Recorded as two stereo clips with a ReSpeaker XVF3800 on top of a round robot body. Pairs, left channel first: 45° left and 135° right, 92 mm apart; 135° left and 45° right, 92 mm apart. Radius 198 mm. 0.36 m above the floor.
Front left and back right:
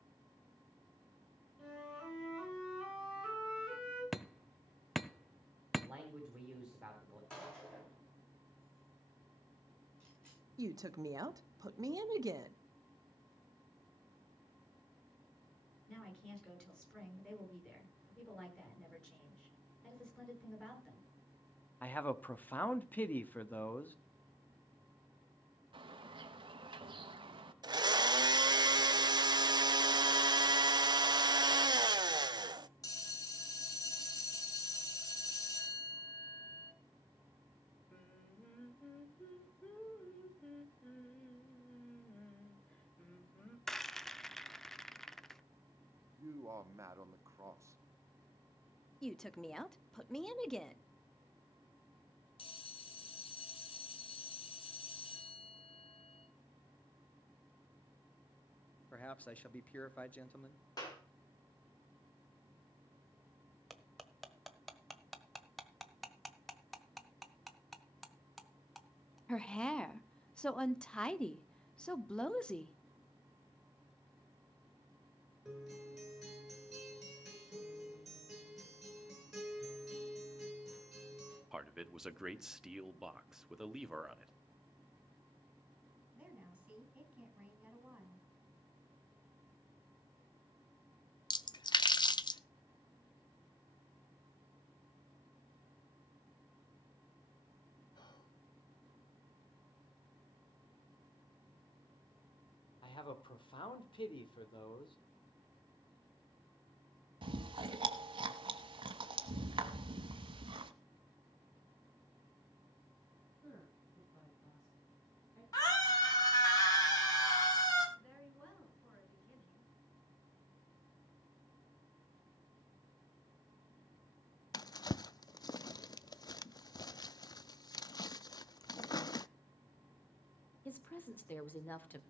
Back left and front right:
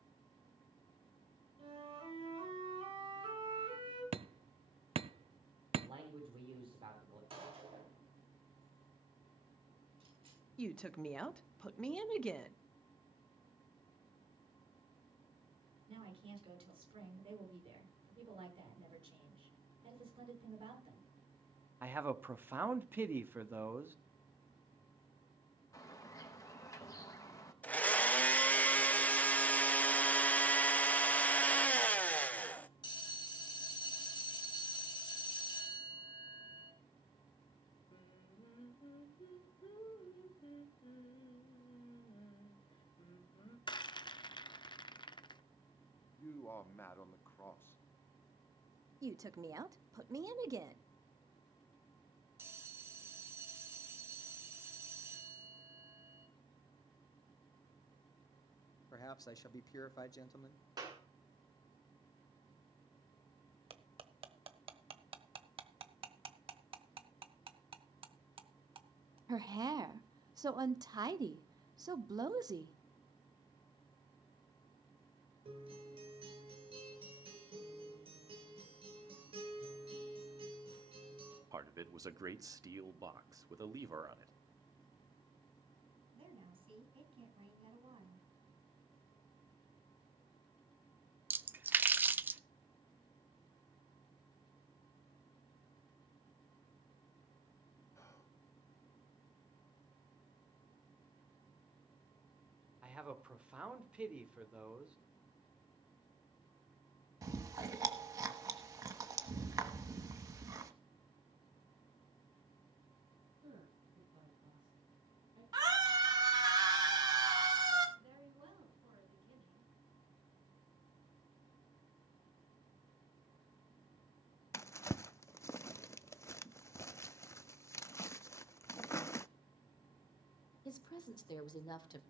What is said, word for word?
Language we use about the... You took me out, put me in again. Now I can't go till spring. They will be there. People like that never change. That is the splendid thing about them. I have a profound pity for those. You are mad on the cross. You took me out, put me in again. Perhaps I shall be purified, gentlemen. Her hair, so untidy, so blowsy. Part of it was a great steel box with a lever on it. There now, see, it can't rain yet a while. I have a profound pity for those. His presence there was enough to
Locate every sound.
1.6 s a flute: 45° right, 9 m
4.1 s hammering: 45° right, 0.6 m
5.8 s a man speaking: 55° right, 3.5 m
7.3 s a gunshot: 35° right, 8 m
10.6 s a woman speaking: 150° right, 1.2 m
15.9 s a woman speaking: 40° right, 9.5 m
21.8 s a man speaking: 5° right, 1.3 m
25.7 s a bird: 170° right, 1.0 m
27.6 s a blender: 155° right, 0.8 m
32.8 s a bell: 95° left, 3.5 m
37.9 s singing: 120° left, 2.5 m
43.7 s a rattle: 130° left, 0.8 m
46.2 s a man speaking: 175° right, 1.2 m
49.0 s a woman speaking: 35° right, 0.9 m
52.4 s a bell: 20° left, 1.4 m
58.9 s a man speaking: 115° left, 1.1 m
60.8 s a clap: 5° right, 5.5 m
63.7 s cutlery clinking: 45° right, 1.4 m
69.3 s a woman speaking: 30° right, 1.2 m
75.5 s a guitar: 45° right, 5.5 m
81.5 s a man speaking: 55° right, 1.3 m
86.1 s a woman speaking: 55° right, 5 m
91.3 s a splash: 20° left, 0.8 m
98.0 s whispering: 80° left, 1.8 m
102.8 s a man speaking: 30° left, 2 m
107.2 s chewing: 100° right, 1.1 m
113.4 s a woman speaking: 20° right, 8 m
115.5 s a scream: 5° right, 5.5 m
118.0 s a woman speaking: 30° right, 7 m
124.5 s a drawer: 80° left, 0.5 m
130.7 s a woman speaking: 110° left, 2 m